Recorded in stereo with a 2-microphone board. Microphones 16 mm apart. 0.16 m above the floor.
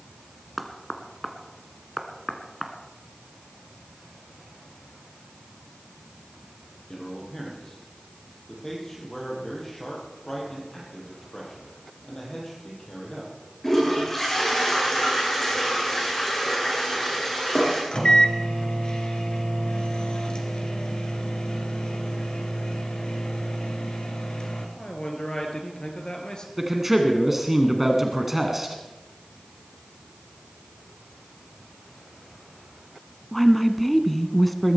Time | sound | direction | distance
0.6 | knocking | 10° left (ahead or behind) | 1.6 m
6.9 | a man speaking | 20° left (ahead or behind) | 6 m
13.6 | a toilet flushing | 20° left (ahead or behind) | 7.5 m
17.9 | a microwave | 50° left (ahead or behind) | 1.9 m
24.8 | a man speaking | 45° left (ahead or behind) | 3 m
26.6 | a man speaking | 15° right (ahead or behind) | 1.5 m
33.3 | a woman speaking | 10° left (ahead or behind) | 1.2 m